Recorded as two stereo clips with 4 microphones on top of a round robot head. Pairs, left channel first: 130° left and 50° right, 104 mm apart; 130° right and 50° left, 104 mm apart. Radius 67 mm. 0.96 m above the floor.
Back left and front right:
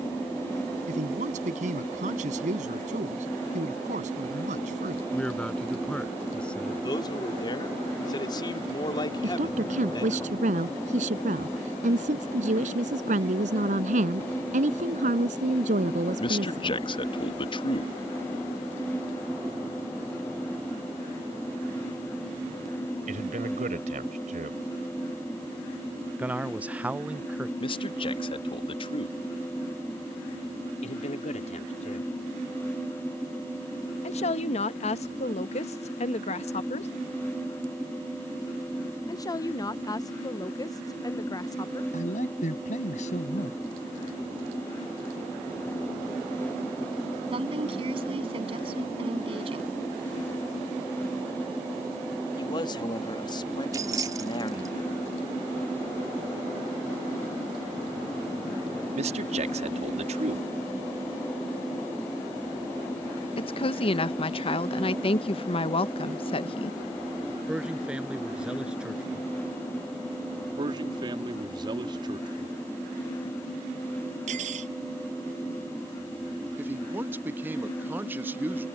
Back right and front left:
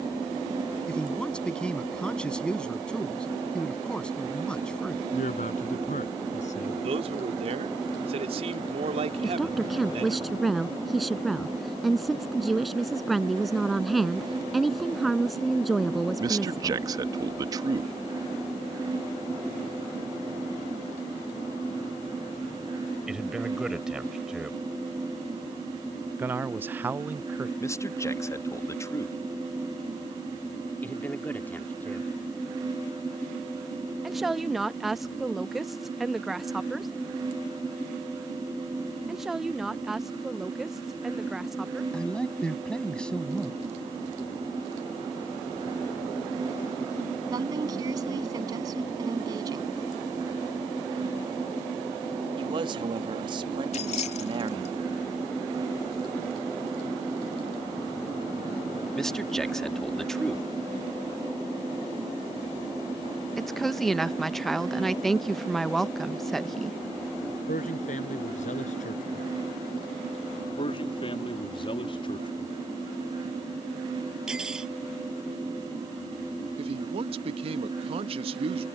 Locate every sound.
0.9 s a man speaking: 50° right
5.1 s a man speaking: 145° right
6.8 s a man speaking: 80° left
9.2 s a woman speaking: 40° right
16.2 s a man speaking: 100° left
23.1 s a man speaking: 35° right
26.2 s a man speaking: 10° left
27.6 s a man speaking: 165° left
30.8 s a man speaking: 155° left
34.0 s a woman speaking: 135° left
39.1 s a woman speaking: 130° left
41.9 s a man speaking: 145° left
47.3 s a woman speaking: 10° right
52.4 s a man speaking: 90° left
53.7 s keys jangling: 110° right
59.0 s a man speaking: 45° right
63.4 s a woman speaking: 140° left
67.5 s a man speaking: 130° right
70.6 s a man speaking: 95° right
74.3 s cutlery clinking: 35° right
76.6 s a man speaking: 25° left